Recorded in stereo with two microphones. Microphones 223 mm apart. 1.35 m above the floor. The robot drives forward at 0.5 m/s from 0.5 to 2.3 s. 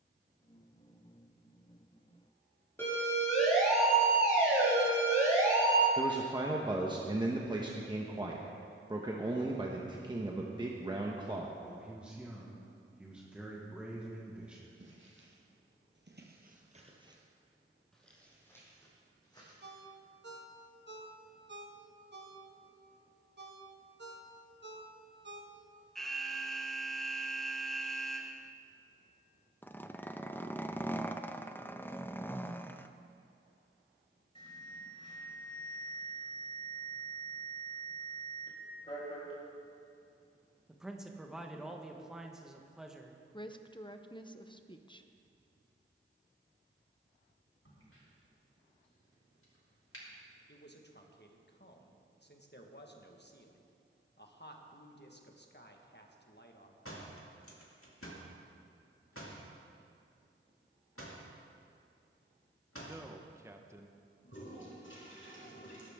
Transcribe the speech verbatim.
There was a final buzz, and then the place became quiet, broken only by the ticking of a big round clock. While he was young, he was very brave and ambitious. The prince had provided all the appliances of pleasure. Brisk directness of speech. It was a truncated cone, since there was no ceiling. A hot blue disk of sky cast light on it. No, Captain.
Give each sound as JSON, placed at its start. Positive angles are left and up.
{"t": 2.8, "sound": "a siren", "side_deg": 10, "distance_m": 5.5}
{"t": 6.0, "sound": "a man speaking", "side_deg": -20, "distance_m": 1.0}
{"t": 11.6, "sound": "a man speaking", "side_deg": -5, "distance_m": 1.6}
{"t": 14.8, "sound": "footsteps", "side_deg": -60, "distance_m": 3.5}
{"t": 19.6, "sound": "a ringtone", "side_deg": -50, "distance_m": 1.3}
{"t": 25.9, "sound": "an alarm", "side_deg": 0, "distance_m": 0.8}
{"t": 29.6, "sound": "a zipper", "side_deg": 10, "distance_m": 0.5}
{"t": 34.4, "sound": "an alarm", "side_deg": 25, "distance_m": 3.5}
{"t": 40.7, "sound": "a man speaking", "side_deg": -5, "distance_m": 1.3}
{"t": 43.3, "sound": "a woman speaking", "side_deg": 20, "distance_m": 0.7}
{"t": 47.6, "sound": "a crack", "side_deg": 70, "distance_m": 4.0}
{"t": 50.5, "sound": "a man speaking", "side_deg": 50, "distance_m": 1.4}
{"t": 56.9, "sound": "a door slam", "side_deg": 75, "distance_m": 2.0}
{"t": 62.8, "sound": "a man speaking", "side_deg": -10, "distance_m": 1.0}
{"t": 64.2, "sound": "a toilet flushing", "side_deg": 60, "distance_m": 5.0}